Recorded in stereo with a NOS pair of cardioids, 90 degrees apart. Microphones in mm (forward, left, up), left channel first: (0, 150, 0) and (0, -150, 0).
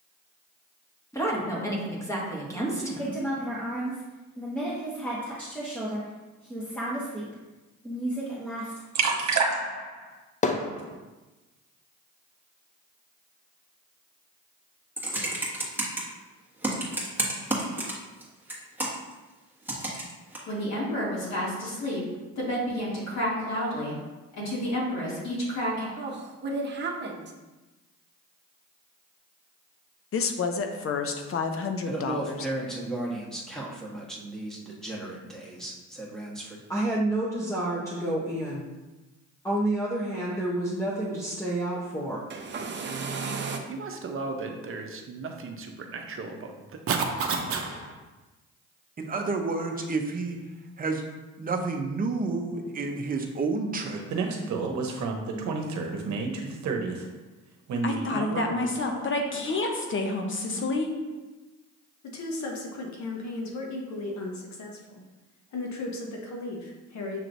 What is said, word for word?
But I don't know anything exactly against him. She picked him up in her arms, and the minute his head touched her shoulder, he was sound asleep. The music at last... When the Emperor was fast asleep, the bed began to crack loudly, and to the Empress each crack... Oh, what had happened? This was at first five hundred dollars. But both parents and guardians count for much in these degenerate days, said Ransford. I had no desire to go in. On the other hand, there was nothing to stay out for. You must allow that there's nothing supernatural about this. In other words, if he has nothing new in his own trip... The next bill was from the twenty-third of May to the thirtieth. When I thought of that myself, but I can't stay home, Cicely. The two subsequent campaigns were equally unsuccessful, and the troops of the Caliph harried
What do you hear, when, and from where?
1.1 s a woman speaking: 10° left, 1.4 m
2.8 s a woman speaking: 5° left, 1.1 m
8.9 s dripping: 65° right, 1.1 m
10.4 s hammering: 25° left, 0.6 m
15.0 s typing on a keyboard: 5° right, 1.2 m
20.5 s a woman speaking: 65° left, 2 m
26.0 s a woman speaking: 35° right, 1.0 m
30.1 s a woman speaking: 45° left, 0.7 m
31.9 s a man speaking: straight ahead, 1.3 m
36.7 s a woman speaking: 10° left, 0.9 m
42.3 s a hair dryer: 40° right, 0.6 m
43.7 s a man speaking: 45° right, 0.8 m
46.9 s a zipper: 50° right, 0.7 m
49.0 s a man speaking: 30° right, 0.7 m
54.1 s a man speaking: 70° right, 0.9 m
57.8 s a woman speaking: 40° left, 0.9 m
62.0 s a woman speaking: 70° left, 1.2 m